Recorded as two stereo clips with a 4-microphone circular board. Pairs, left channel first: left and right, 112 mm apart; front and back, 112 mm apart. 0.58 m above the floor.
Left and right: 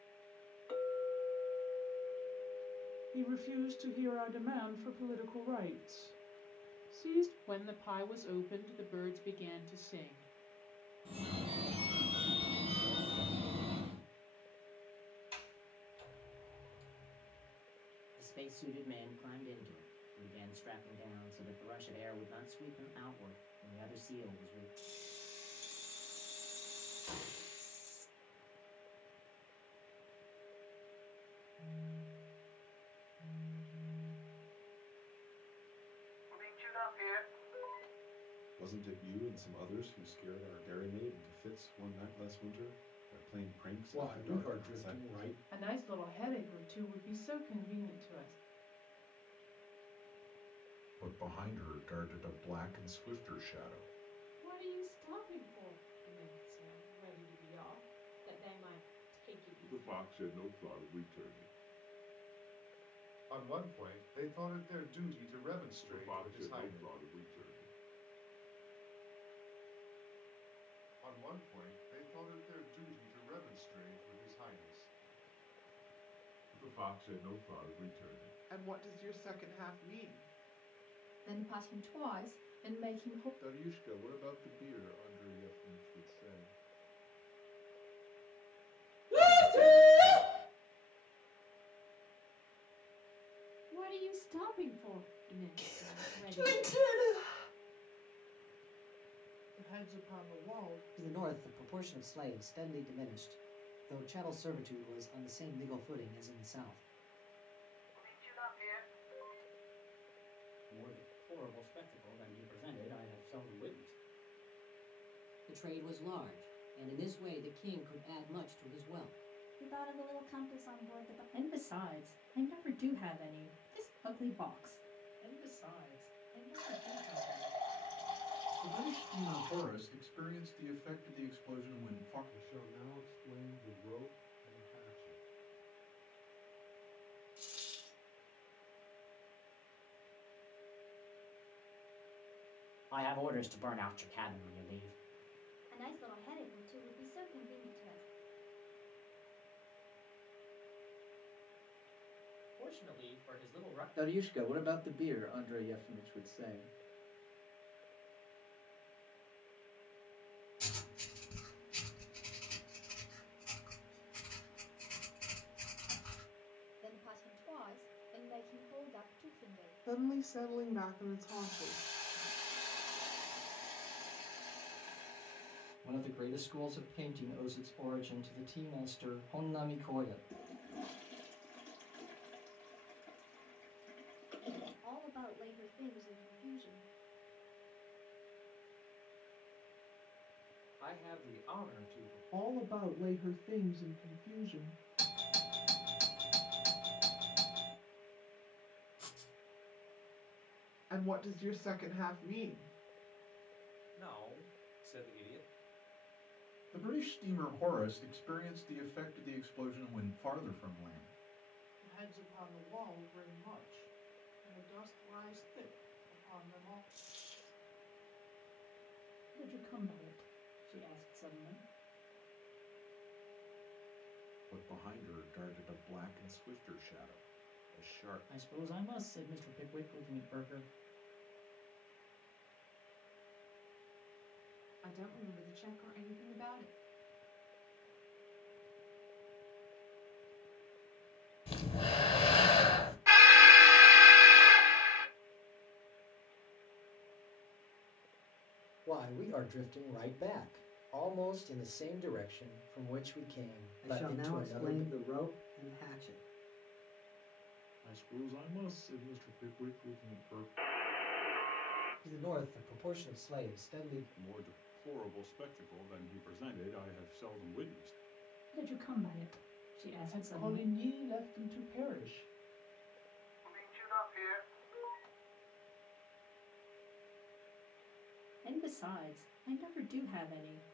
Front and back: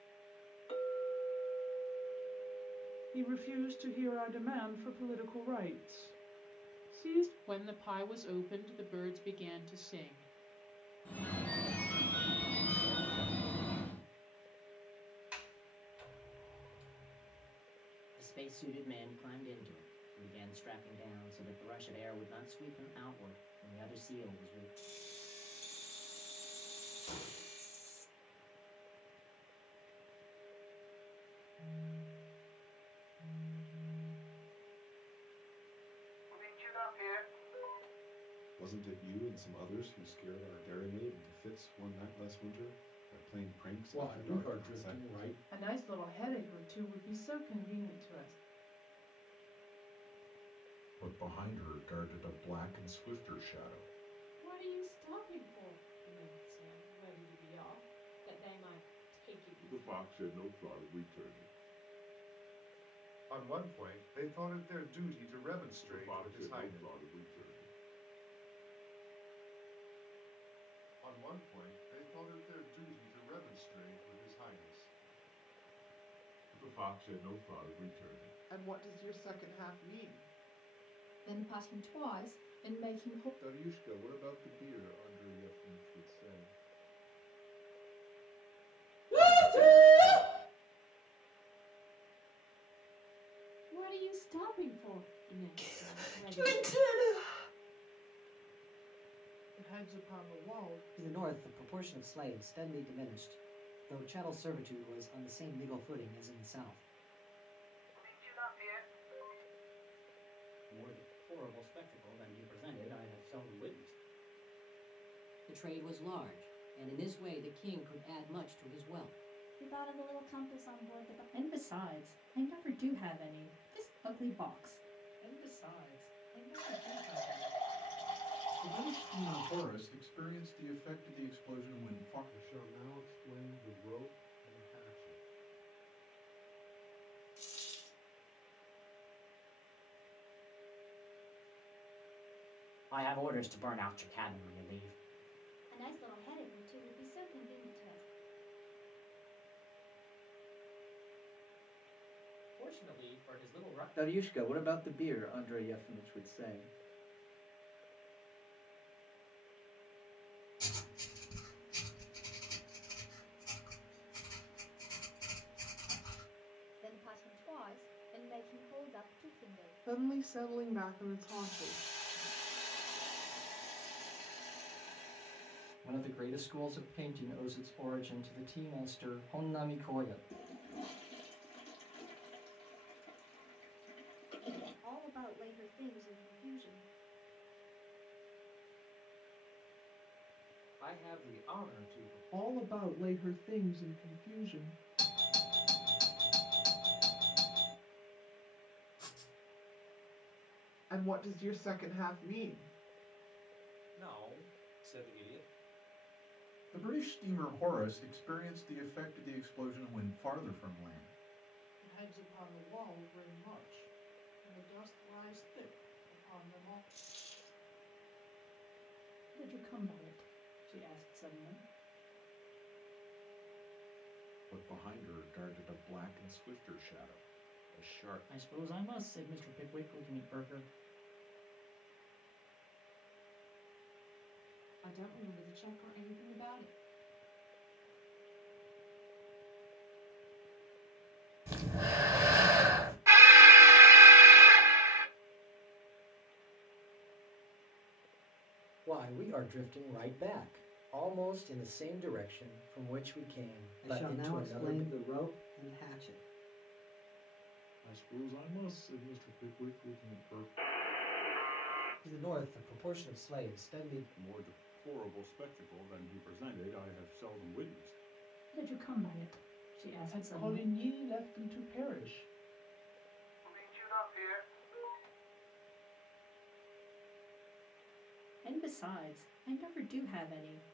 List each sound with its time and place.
0.7 s a clink: 20° left, 1.4 m
3.1 s a woman speaking: 120° right, 0.7 m
7.5 s a woman speaking: 105° left, 0.6 m
11.1 s a phone ringing: 75° right, 0.5 m
15.3 s a sliding door: 105° right, 1.0 m
18.2 s a man speaking: 65° right, 0.8 m
24.8 s keys jangling: 25° right, 1.1 m
27.1 s a gunshot: 25° right, 1.5 m
31.6 s a phone buzzing: 45° right, 0.9 m
36.3 s a man speaking: 15° left, 1.4 m
38.6 s a man speaking: 30° right, 1.7 m
43.9 s a man speaking: straight ahead, 1.1 m
45.5 s a woman speaking: 20° left, 1.3 m
51.0 s a man speaking: 10° right, 1.9 m
54.4 s a woman speaking: 30° right, 1.7 m
59.6 s a man speaking: 150° right, 0.6 m
63.3 s a man speaking: 115° right, 1.0 m
65.8 s a man speaking: straight ahead, 0.8 m
71.0 s a man speaking: 40° right, 2 m
76.5 s a man speaking: 105° right, 1.3 m
78.5 s a woman speaking: 15° left, 0.8 m
81.3 s a woman speaking: 25° right, 1.2 m
83.4 s a man speaking: straight behind, 0.6 m
89.1 s a scream: 35° right, 1.4 m
93.7 s a woman speaking: 15° right, 1.2 m
95.6 s a sneeze: 85° left, 1.0 m
99.6 s a woman speaking: 120° right, 1.0 m
101.0 s a man speaking: 120° right, 0.9 m
108.0 s a man speaking: 130° left, 1.1 m
110.7 s a man speaking: 115° left, 1.1 m
115.5 s a man speaking: 105° right, 0.9 m
119.6 s a woman speaking: 25° left, 0.7 m
121.3 s a woman speaking: 140° right, 1.1 m
125.2 s a woman speaking: 35° right, 2 m
126.5 s a running tap: 45° right, 1.6 m
128.6 s a man speaking: 30° right, 2 m
132.3 s a man speaking: 135° right, 1.4 m
137.4 s a dropped coin: 15° right, 1.3 m
142.9 s a man speaking: 45° left, 0.9 m
145.7 s a woman speaking: 20° left, 1.1 m
152.6 s a man speaking: 10° left, 1.4 m
154.0 s a man speaking: 70° right, 0.9 m
160.6 s writing: 15° left, 1.1 m
166.8 s a woman speaking: 100° right, 0.8 m
169.9 s a woman speaking: 110° left, 0.7 m
171.3 s a hiss: 25° right, 1.6 m
175.8 s a man speaking: 115° right, 1.1 m
180.3 s a toilet flushing: 15° left, 1.3 m
184.8 s a woman speaking: 125° right, 1.1 m
190.8 s a man speaking: 50° left, 1.0 m
192.3 s a woman speaking: 90° right, 0.7 m
195.0 s a doorbell: 25° right, 1.4 m
199.0 s writing: 50° left, 0.7 m
200.9 s a woman speaking: 30° left, 0.9 m
204.0 s a man speaking: 145° left, 0.8 m
206.7 s a man speaking: 40° left, 1.2 m
211.8 s a woman speaking: 20° right, 2 m
216.9 s a dropped coin: 10° right, 1.7 m
219.3 s a woman speaking: 95° right, 0.9 m
224.5 s a man speaking: 120° right, 0.7 m
228.3 s a man speaking: 120° right, 1.0 m
234.8 s a woman speaking: 10° right, 1.7 m
241.5 s breathing: 120° left, 0.7 m
243.1 s an alarm: 135° right, 0.6 m
248.9 s a man speaking: 120° left, 0.8 m
253.8 s a man speaking: 25° left, 1.4 m
257.8 s a man speaking: 30° right, 1.3 m
260.6 s a buzzer: straight ahead, 1.1 m
262.0 s a man speaking: 55° right, 1.5 m
264.2 s a man speaking: 175° right, 0.6 m
268.5 s a woman speaking: 40° right, 1.6 m
270.1 s a woman speaking: 75° right, 1.3 m
273.4 s a man speaking: 10° left, 1.6 m
278.4 s a woman speaking: 85° right, 1.1 m